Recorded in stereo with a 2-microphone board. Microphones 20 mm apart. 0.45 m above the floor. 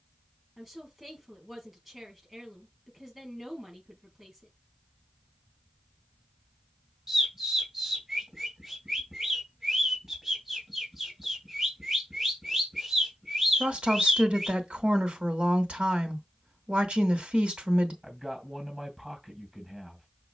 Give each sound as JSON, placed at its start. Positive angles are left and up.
{"t": 0.6, "sound": "a woman speaking", "side_deg": -15, "distance_m": 5.0}
{"t": 7.1, "sound": "a bird", "side_deg": -15, "distance_m": 2.5}
{"t": 13.6, "sound": "a woman speaking", "side_deg": -70, "distance_m": 2.5}
{"t": 18.0, "sound": "a man speaking", "side_deg": -15, "distance_m": 2.5}